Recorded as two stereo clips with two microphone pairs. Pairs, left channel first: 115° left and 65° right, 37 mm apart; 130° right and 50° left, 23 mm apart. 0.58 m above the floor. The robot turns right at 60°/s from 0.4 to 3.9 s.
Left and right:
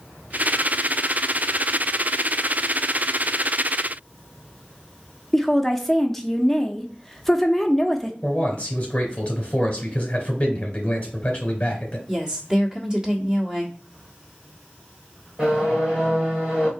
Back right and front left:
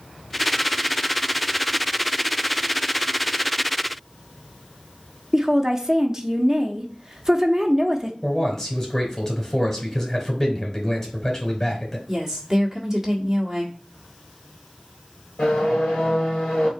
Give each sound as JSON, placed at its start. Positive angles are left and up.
{"t": 5.3, "sound": "a woman speaking", "azimuth_deg": 30, "distance_m": 0.8}
{"t": 8.2, "sound": "a man speaking", "azimuth_deg": 165, "distance_m": 2.5}
{"t": 12.1, "sound": "a woman speaking", "azimuth_deg": -15, "distance_m": 1.4}
{"t": 15.4, "sound": "a squeak", "azimuth_deg": -140, "distance_m": 2.5}